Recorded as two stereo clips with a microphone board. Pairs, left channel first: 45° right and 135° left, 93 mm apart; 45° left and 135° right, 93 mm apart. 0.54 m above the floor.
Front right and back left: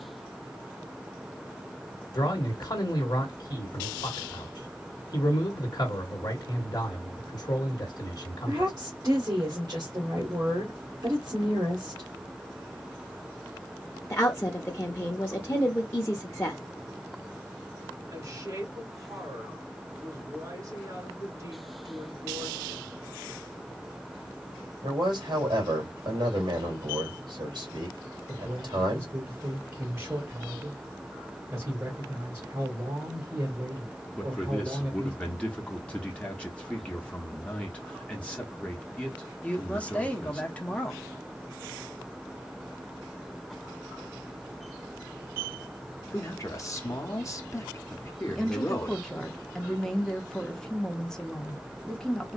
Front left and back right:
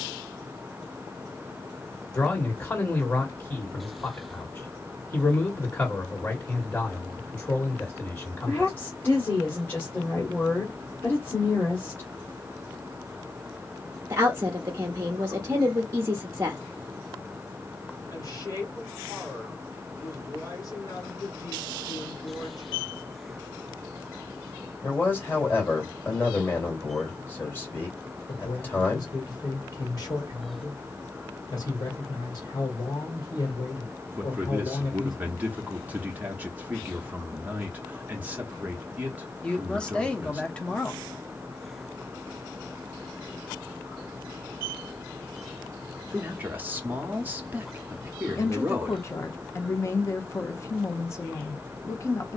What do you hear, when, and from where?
2.1 s a man speaking: 20° right, 1.8 m
8.5 s a woman speaking: 110° left, 1.7 m
14.1 s a woman speaking: 95° right, 0.8 m
18.1 s a woman speaking: 85° left, 2.5 m
24.8 s a man speaking: 110° left, 2.5 m
28.3 s a man speaking: 85° left, 2.5 m
34.1 s a man speaking: 100° right, 0.7 m
39.4 s a man speaking: 5° right, 0.9 m
46.1 s a man speaking: 75° right, 0.9 m
48.3 s a woman speaking: 35° left, 0.9 m